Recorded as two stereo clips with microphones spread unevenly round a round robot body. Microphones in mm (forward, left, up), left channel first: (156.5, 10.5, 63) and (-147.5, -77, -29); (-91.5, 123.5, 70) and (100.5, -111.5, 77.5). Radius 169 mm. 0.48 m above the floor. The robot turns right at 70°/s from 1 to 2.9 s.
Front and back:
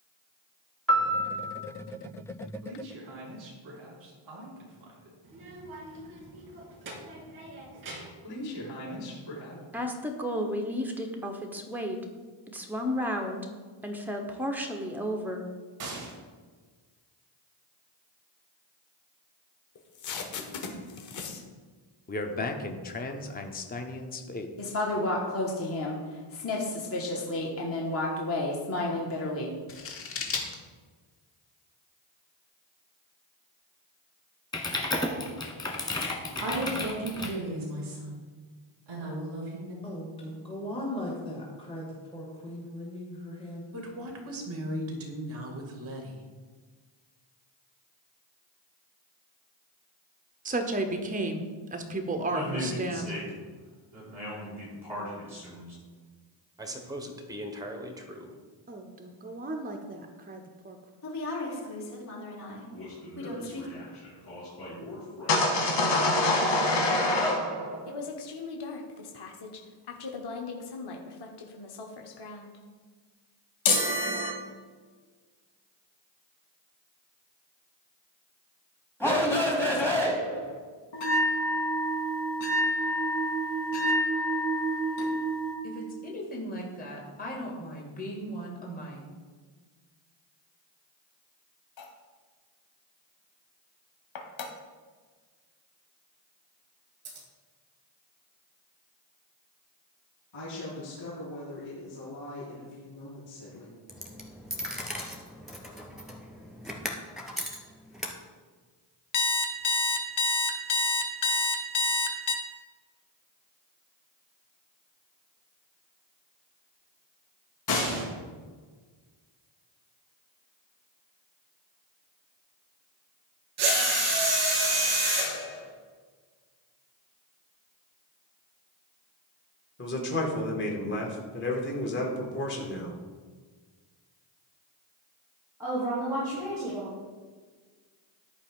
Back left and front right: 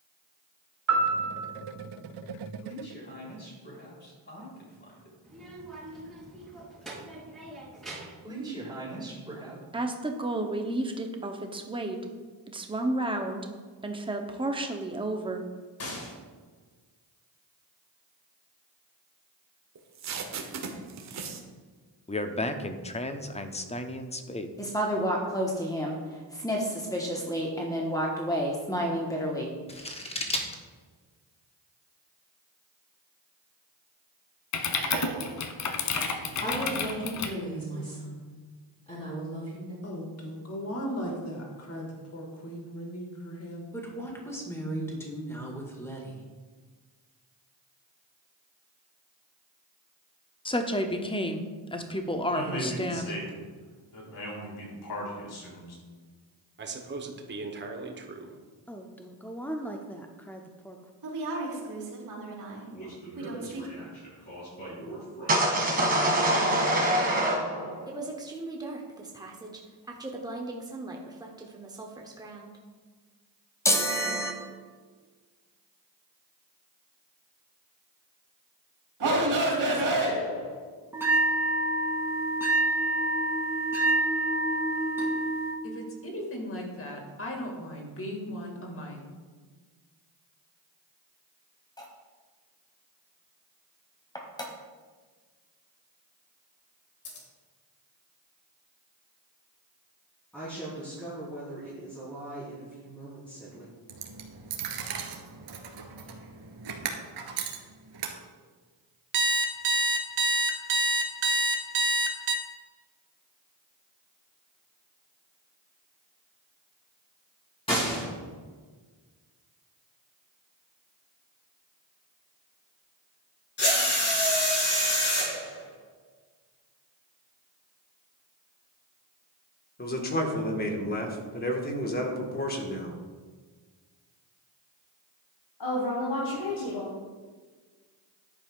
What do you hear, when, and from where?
0.9 s a piano: 80° right, 4.5 m; by 1.4 s 55° right, 4.5 m
2.6 s a man speaking: 165° left, 5 m; by 5.2 s 175° right, 5 m
5.2 s a child speaking: 140° right, 4 m
8.2 s a man speaking: 25° left, 5 m
9.7 s a woman speaking: 115° right, 1.2 m
15.8 s a gunshot: 170° left, 2.5 m
19.8 s tape being pulled: 25° right, 1.5 m
22.1 s a man speaking: 85° left, 0.9 m
24.6 s a woman speaking: 60° left, 1.5 m
29.7 s scissors: 70° left, 1.5 m
34.5 s typing on a keyboard: 90° left, 1.0 m
36.4 s a woman speaking: 160° right, 4.5 m
39.8 s a woman speaking: 100° left, 2.5 m
43.7 s a woman speaking: 150° right, 2 m
50.5 s a woman speaking: 170° right, 1.0 m
52.3 s a man speaking: 115° left, 5 m
56.6 s a man speaking: 100° right, 1.5 m
58.7 s a woman speaking: 150° right, 0.9 m
61.0 s a woman speaking: 25° right, 4 m
62.7 s a man speaking: 70° left, 5.5 m
65.3 s sawing: 15° left, 1.8 m
67.9 s a woman speaking: 25° left, 1.2 m
73.7 s a chime: 50° left, 1.0 m
79.0 s a shout: 70° right, 3 m
80.9 s a bell: 30° left, 4 m
85.6 s a woman speaking: 90° left, 2.5 m
91.8 s cutlery clinking: 50° left, 1.7 m
97.0 s scissors: 145° left, 2.5 m
100.3 s a woman speaking: 45° left, 4.5 m
103.9 s a dropped coin: 70° right, 1.5 m
109.1 s an alarm clock: 20° right, 1.2 m
117.7 s a gunshot: 55° left, 4.5 m
123.6 s a drill: 175° right, 4.5 m
129.8 s a man speaking: 80° left, 1.9 m
135.6 s a woman speaking: 120° left, 3.5 m